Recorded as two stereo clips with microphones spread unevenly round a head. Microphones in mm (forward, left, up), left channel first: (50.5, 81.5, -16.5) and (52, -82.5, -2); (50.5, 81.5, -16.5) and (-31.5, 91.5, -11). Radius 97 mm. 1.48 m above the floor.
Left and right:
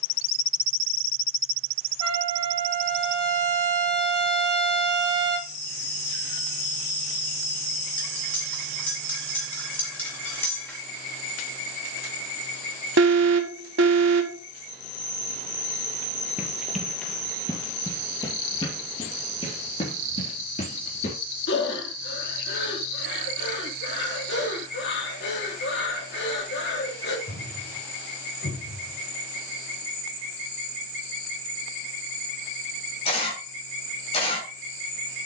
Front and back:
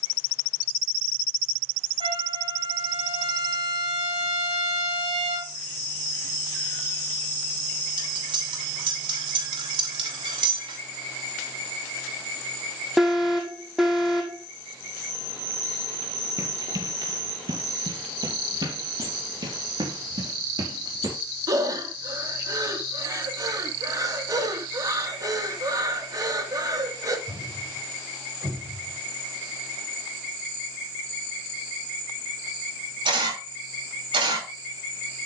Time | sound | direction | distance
2.0 | a trumpet | 160° right | 4.5 m
8.0 | cutlery clinking | 175° left | 2.5 m
13.0 | an alarm | 100° right | 1.4 m
16.4 | running footsteps | 165° right | 2 m
21.5 | breathing | 130° left | 2 m
27.3 | a thud | 130° left | 8 m
33.0 | a camera shutter | 155° left | 5 m